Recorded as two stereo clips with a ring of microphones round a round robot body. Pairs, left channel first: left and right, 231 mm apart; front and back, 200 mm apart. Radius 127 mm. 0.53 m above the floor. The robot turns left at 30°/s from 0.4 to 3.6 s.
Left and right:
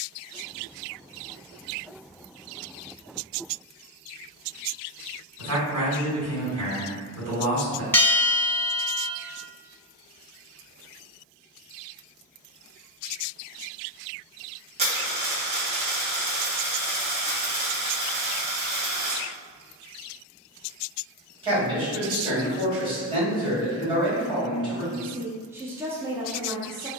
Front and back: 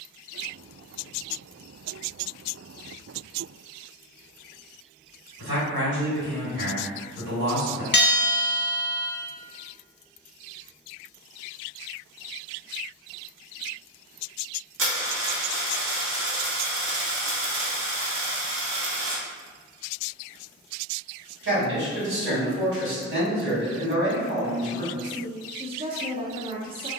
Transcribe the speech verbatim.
The fact gradually became apparent that the loss of that Cavendish could discern the fortress, then deserted, and already falling into ruins. She's just made up her mind to suffer.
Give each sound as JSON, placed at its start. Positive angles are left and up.
{"t": 5.4, "sound": "a man speaking", "azimuth_deg": -110, "distance_m": 2.0}
{"t": 7.9, "sound": "a bell", "azimuth_deg": 10, "distance_m": 0.8}
{"t": 14.8, "sound": "a dropped coin", "azimuth_deg": -155, "distance_m": 1.3}
{"t": 21.4, "sound": "a man speaking", "azimuth_deg": -155, "distance_m": 1.9}
{"t": 24.9, "sound": "a woman speaking", "azimuth_deg": -160, "distance_m": 0.6}